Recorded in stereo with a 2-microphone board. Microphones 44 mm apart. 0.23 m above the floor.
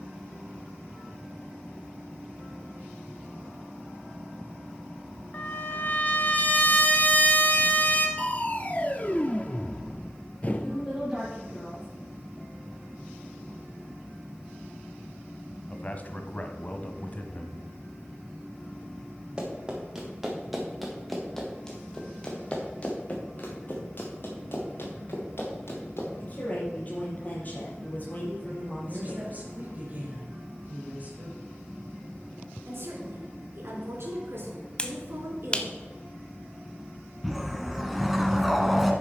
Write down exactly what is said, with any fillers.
Little darky girls. A vast regret welled up within him. Rejoined Planchet, who was waiting for him on the stairs. There's that squeak again, he whispered. And certainly, the unfortunate prisoner would have fallen ill.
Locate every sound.
5.3 s a trumpet: 40° left (ahead or behind), 1.2 m
8.2 s crushing: 30° left (ahead or behind), 0.8 m
10.6 s a woman speaking: 15° right (ahead or behind), 4 m
15.7 s a man speaking: 35° left (ahead or behind), 1.2 m
19.4 s running footsteps: 20° right (ahead or behind), 3 m; by 26.1 s 65° left (ahead or behind), 4.5 m
26.2 s a woman speaking: 35° left (ahead or behind), 5 m
28.9 s a woman speaking: 35° right (ahead or behind), 4 m
32.7 s a woman speaking: 60° right (ahead or behind), 3 m
34.8 s a finger snap: 20° left (ahead or behind), 0.9 m
37.2 s a whoosh: 5° right (ahead or behind), 1.5 m